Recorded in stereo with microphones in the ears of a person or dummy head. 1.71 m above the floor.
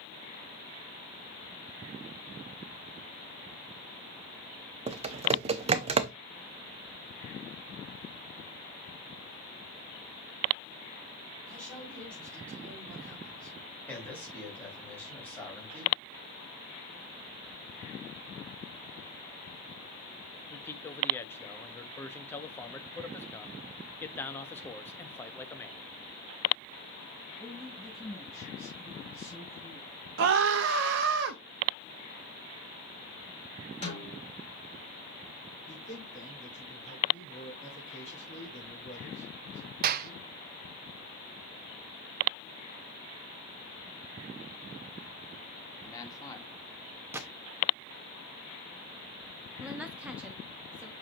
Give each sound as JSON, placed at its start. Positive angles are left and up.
{"t": 4.9, "sound": "typing on a keyboard", "side_deg": -25, "distance_m": 0.7}
{"t": 11.5, "sound": "a man speaking", "side_deg": 10, "distance_m": 5.0}
{"t": 13.9, "sound": "a man speaking", "side_deg": 15, "distance_m": 4.0}
{"t": 20.5, "sound": "a man speaking", "side_deg": 15, "distance_m": 0.8}
{"t": 27.4, "sound": "a woman speaking", "side_deg": 35, "distance_m": 5.0}
{"t": 30.2, "sound": "a scream", "side_deg": -60, "distance_m": 0.8}
{"t": 33.8, "sound": "a snare drum", "side_deg": 40, "distance_m": 6.5}
{"t": 35.6, "sound": "a man speaking", "side_deg": 40, "distance_m": 4.5}
{"t": 39.8, "sound": "a clap", "side_deg": -55, "distance_m": 0.6}
{"t": 45.8, "sound": "a man speaking", "side_deg": 20, "distance_m": 1.6}
{"t": 47.1, "sound": "a gunshot", "side_deg": -10, "distance_m": 0.8}
{"t": 49.6, "sound": "a woman speaking", "side_deg": -5, "distance_m": 0.8}